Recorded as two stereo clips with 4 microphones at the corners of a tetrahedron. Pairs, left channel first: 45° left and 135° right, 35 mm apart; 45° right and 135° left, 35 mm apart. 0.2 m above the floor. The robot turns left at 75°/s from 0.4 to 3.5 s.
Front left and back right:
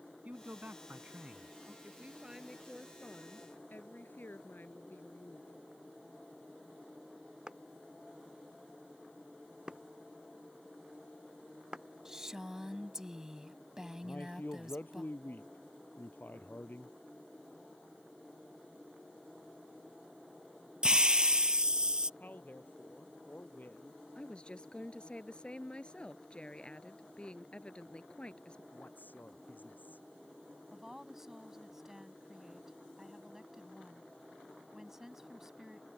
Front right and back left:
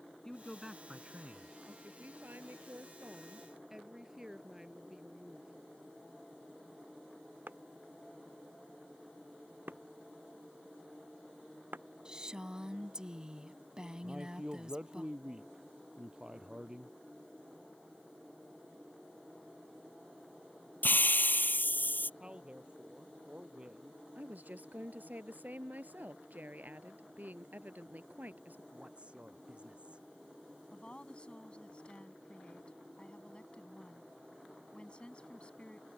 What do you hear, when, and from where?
0.2 s a man speaking: 120° right; by 1.7 s 140° left
1.8 s a woman speaking: 175° right; by 5.5 s 60° left
7.5 s a clap: 155° left
12.1 s a woman speaking: 165° left
14.0 s a man speaking: 70° left
20.8 s a hiss: 70° right
22.2 s a man speaking: 75° left
24.1 s a woman speaking: 105° left
28.7 s a man speaking: 75° left
30.7 s a woman speaking: 65° right